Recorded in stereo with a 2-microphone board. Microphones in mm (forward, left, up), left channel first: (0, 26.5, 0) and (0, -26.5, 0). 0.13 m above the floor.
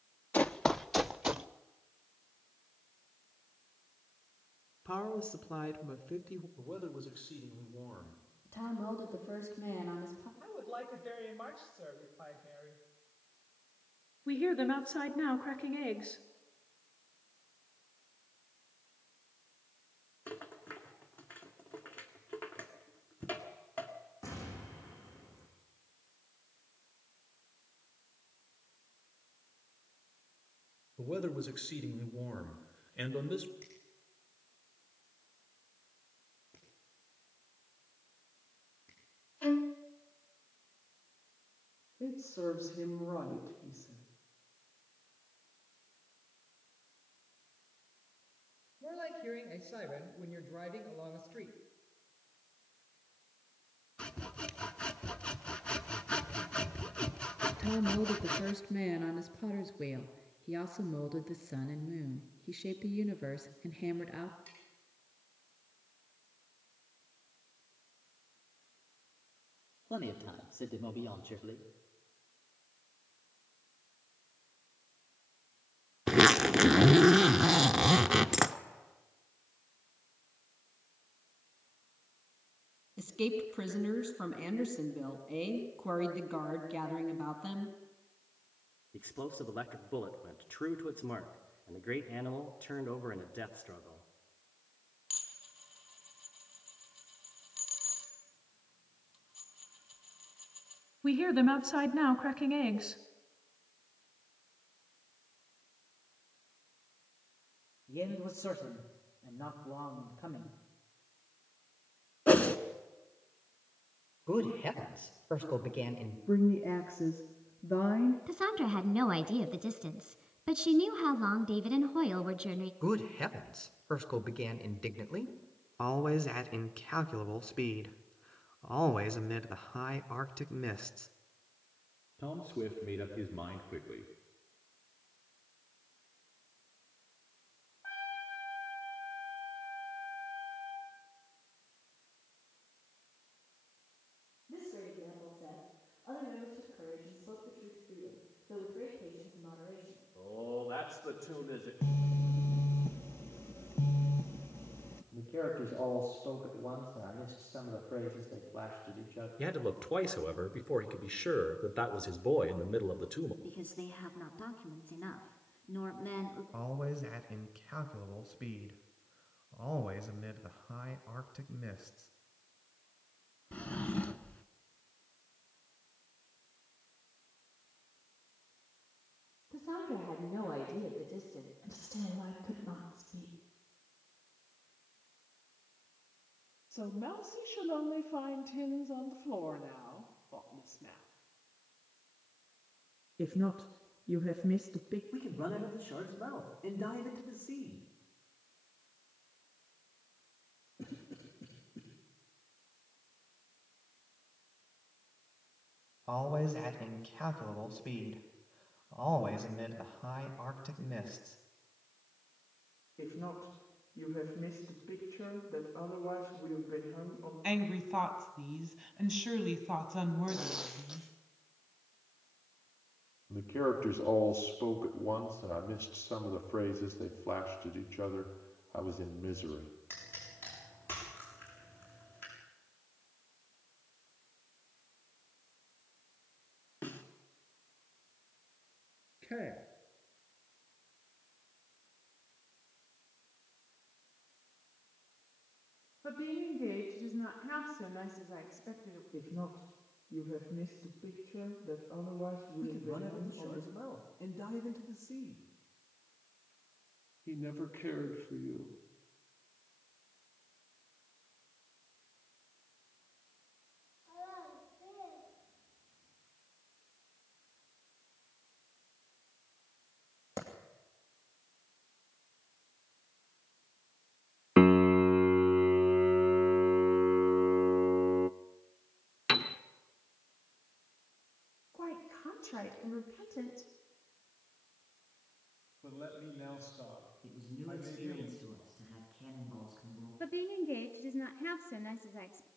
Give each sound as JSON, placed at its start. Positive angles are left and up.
{"t": 0.3, "sound": "running footsteps", "side_deg": 30, "distance_m": 0.6}
{"t": 4.8, "sound": "a woman speaking", "side_deg": 20, "distance_m": 1.6}
{"t": 6.6, "sound": "a man speaking", "side_deg": 20, "distance_m": 3.5}
{"t": 8.4, "sound": "a woman speaking", "side_deg": 45, "distance_m": 5.0}
{"t": 10.4, "sound": "a woman speaking", "side_deg": 10, "distance_m": 4.5}
{"t": 14.3, "sound": "a woman speaking", "side_deg": 20, "distance_m": 1.8}
{"t": 20.3, "sound": "a rattle", "side_deg": 30, "distance_m": 1.8}
{"t": 24.2, "sound": "an explosion", "side_deg": 75, "distance_m": 8.0}
{"t": 31.0, "sound": "a man speaking", "side_deg": 10, "distance_m": 2.0}
{"t": 33.6, "sound": "a finger snap", "side_deg": 35, "distance_m": 5.5}
{"t": 39.4, "sound": "a violin", "side_deg": 30, "distance_m": 1.8}
{"t": 42.0, "sound": "a woman speaking", "side_deg": 50, "distance_m": 5.0}
{"t": 48.8, "sound": "a woman speaking", "side_deg": 10, "distance_m": 2.5}
{"t": 54.0, "sound": "sawing", "side_deg": 15, "distance_m": 0.9}
{"t": 57.5, "sound": "a woman speaking", "side_deg": 0, "distance_m": 3.0}
{"t": 64.5, "sound": "tapping", "side_deg": 30, "distance_m": 5.5}
{"t": 69.9, "sound": "a man speaking", "side_deg": 45, "distance_m": 3.0}
{"t": 76.1, "sound": "a zipper", "side_deg": -10, "distance_m": 0.5}
{"t": 83.0, "sound": "a woman speaking", "side_deg": 5, "distance_m": 3.5}
{"t": 88.9, "sound": "a man speaking", "side_deg": 30, "distance_m": 1.9}
{"t": 95.1, "sound": "dishes clattering", "side_deg": -5, "distance_m": 3.0}
{"t": 101.0, "sound": "a woman speaking", "side_deg": -15, "distance_m": 1.1}
{"t": 107.9, "sound": "a man speaking", "side_deg": 60, "distance_m": 3.5}
{"t": 112.3, "sound": "a whoosh", "side_deg": 30, "distance_m": 0.8}
{"t": 114.3, "sound": "a man speaking", "side_deg": 25, "distance_m": 3.0}
{"t": 116.3, "sound": "a woman speaking", "side_deg": 45, "distance_m": 1.6}
{"t": 118.3, "sound": "a woman speaking", "side_deg": -15, "distance_m": 1.3}
{"t": 122.8, "sound": "a man speaking", "side_deg": 10, "distance_m": 1.4}
{"t": 125.8, "sound": "a man speaking", "side_deg": 15, "distance_m": 1.1}
{"t": 132.2, "sound": "a man speaking", "side_deg": 30, "distance_m": 2.0}
{"t": 137.8, "sound": "a trumpet", "side_deg": 45, "distance_m": 9.5}
{"t": 144.5, "sound": "a woman speaking", "side_deg": 60, "distance_m": 10.0}
{"t": 150.2, "sound": "a man speaking", "side_deg": 80, "distance_m": 7.5}
{"t": 151.8, "sound": "a phone buzzing", "side_deg": 50, "distance_m": 1.2}
{"t": 155.1, "sound": "a man speaking", "side_deg": 45, "distance_m": 4.5}
{"t": 159.4, "sound": "a man speaking", "side_deg": 15, "distance_m": 1.8}
{"t": 163.4, "sound": "a woman speaking", "side_deg": 30, "distance_m": 1.7}
{"t": 166.5, "sound": "a man speaking", "side_deg": -10, "distance_m": 1.2}
{"t": 173.5, "sound": "a drawer", "side_deg": 25, "distance_m": 0.7}
{"t": 179.5, "sound": "a woman speaking", "side_deg": 75, "distance_m": 5.0}
{"t": 181.6, "sound": "a woman speaking", "side_deg": 75, "distance_m": 6.0}
{"t": 186.7, "sound": "a woman speaking", "side_deg": 55, "distance_m": 3.0}
{"t": 193.2, "sound": "a woman speaking", "side_deg": -10, "distance_m": 1.7}
{"t": 195.1, "sound": "a man speaking", "side_deg": 35, "distance_m": 6.0}
{"t": 200.8, "sound": "a cough", "side_deg": 75, "distance_m": 6.0}
{"t": 206.1, "sound": "a man speaking", "side_deg": 20, "distance_m": 3.5}
{"t": 213.0, "sound": "a woman speaking", "side_deg": 80, "distance_m": 9.0}
{"t": 217.4, "sound": "a woman speaking", "side_deg": 0, "distance_m": 3.0}
{"t": 220.3, "sound": "tearing paper", "side_deg": -10, "distance_m": 4.0}
{"t": 223.3, "sound": "a man speaking", "side_deg": 55, "distance_m": 3.5}
{"t": 229.9, "sound": "a pop", "side_deg": 40, "distance_m": 9.0}
{"t": 236.8, "sound": "a snare drum", "side_deg": 35, "distance_m": 1.5}
{"t": 239.2, "sound": "a man speaking", "side_deg": -10, "distance_m": 2.5}
{"t": 246.0, "sound": "a woman speaking", "side_deg": 80, "distance_m": 8.0}
{"t": 249.1, "sound": "a woman speaking", "side_deg": 70, "distance_m": 4.0}
{"t": 252.6, "sound": "a man speaking", "side_deg": 65, "distance_m": 5.0}
{"t": 257.3, "sound": "a woman speaking", "side_deg": 40, "distance_m": 3.0}
{"t": 264.1, "sound": "a child speaking", "side_deg": 65, "distance_m": 9.5}
{"t": 270.4, "sound": "a clap", "side_deg": 60, "distance_m": 3.0}
{"t": 274.6, "sound": "a piano", "side_deg": -15, "distance_m": 0.5}
{"t": 279.3, "sound": "a piano", "side_deg": 5, "distance_m": 0.9}
{"t": 281.7, "sound": "a woman speaking", "side_deg": 50, "distance_m": 5.5}
{"t": 285.8, "sound": "a man speaking", "side_deg": 60, "distance_m": 7.0}
{"t": 287.2, "sound": "a man speaking", "side_deg": 0, "distance_m": 10.0}
{"t": 290.2, "sound": "a woman speaking", "side_deg": 40, "distance_m": 2.0}